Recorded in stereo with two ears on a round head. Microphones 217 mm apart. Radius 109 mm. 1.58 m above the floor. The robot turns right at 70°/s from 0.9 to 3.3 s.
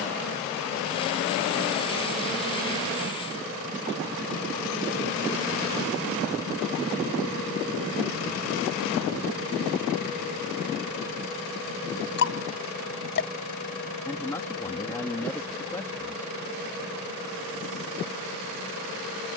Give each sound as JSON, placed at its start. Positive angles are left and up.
{"t": 12.2, "sound": "ticking", "side_deg": 55}
{"t": 14.1, "sound": "a man speaking", "side_deg": 15}